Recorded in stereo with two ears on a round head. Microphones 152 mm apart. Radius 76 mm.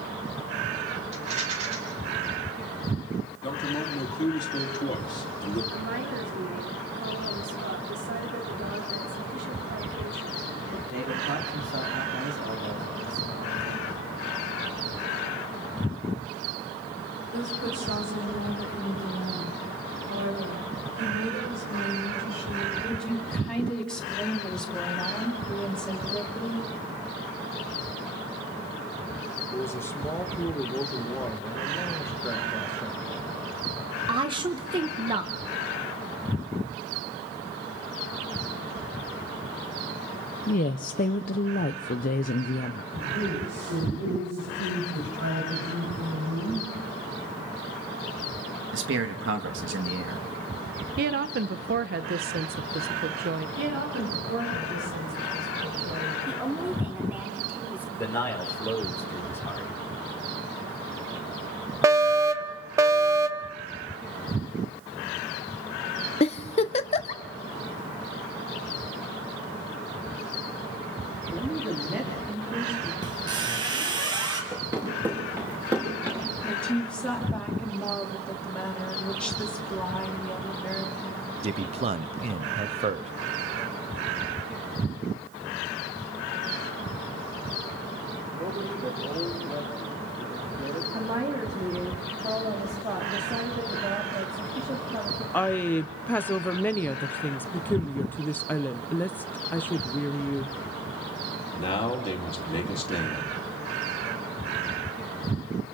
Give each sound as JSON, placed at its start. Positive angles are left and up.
{"t": 1.1, "sound": "a rattle", "side_deg": -40, "distance_m": 5.5}
{"t": 3.4, "sound": "a man speaking", "side_deg": 25, "distance_m": 2.5}
{"t": 5.7, "sound": "a woman speaking", "side_deg": -75, "distance_m": 3.5}
{"t": 10.9, "sound": "a man speaking", "side_deg": -70, "distance_m": 4.0}
{"t": 17.3, "sound": "a woman speaking", "side_deg": -75, "distance_m": 8.5}
{"t": 22.8, "sound": "a woman speaking", "side_deg": 5, "distance_m": 3.5}
{"t": 29.5, "sound": "a man speaking", "side_deg": 15, "distance_m": 1.6}
{"t": 34.1, "sound": "a woman speaking", "side_deg": -30, "distance_m": 1.0}
{"t": 40.5, "sound": "a woman speaking", "side_deg": 50, "distance_m": 0.6}
{"t": 42.9, "sound": "a man speaking", "side_deg": -75, "distance_m": 10.0}
{"t": 48.7, "sound": "a man speaking", "side_deg": -75, "distance_m": 1.6}
{"t": 51.0, "sound": "a woman speaking", "side_deg": -55, "distance_m": 0.8}
{"t": 53.6, "sound": "a woman speaking", "side_deg": -90, "distance_m": 9.5}
{"t": 56.3, "sound": "a woman speaking", "side_deg": -10, "distance_m": 4.0}
{"t": 58.0, "sound": "a man speaking", "side_deg": 15, "distance_m": 4.0}
{"t": 61.8, "sound": "a fire alarm", "side_deg": -15, "distance_m": 0.6}
{"t": 66.2, "sound": "a giggle", "side_deg": 35, "distance_m": 0.6}
{"t": 71.3, "sound": "a man speaking", "side_deg": -5, "distance_m": 3.5}
{"t": 73.0, "sound": "a squeak", "side_deg": -25, "distance_m": 3.0}
{"t": 74.5, "sound": "running footsteps", "side_deg": -15, "distance_m": 7.5}
{"t": 76.4, "sound": "a woman speaking", "side_deg": 5, "distance_m": 3.0}
{"t": 81.4, "sound": "a man speaking", "side_deg": -35, "distance_m": 0.7}
{"t": 88.3, "sound": "a man speaking", "side_deg": -25, "distance_m": 8.0}
{"t": 90.9, "sound": "a woman speaking", "side_deg": -20, "distance_m": 2.5}
{"t": 95.3, "sound": "a woman speaking", "side_deg": 10, "distance_m": 0.6}
{"t": 101.5, "sound": "a man speaking", "side_deg": 30, "distance_m": 2.5}